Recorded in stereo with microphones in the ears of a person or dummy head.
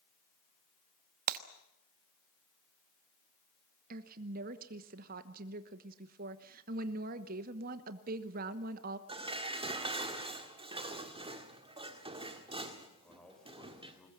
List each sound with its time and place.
1.3 s breaking glass: 50° right (ahead or behind), 1.1 m
3.9 s a woman speaking: 50° right (ahead or behind), 1.1 m
9.1 s dishes clattering: 25° right (ahead or behind), 1.7 m
13.0 s a man speaking: 5° left (ahead or behind), 5.5 m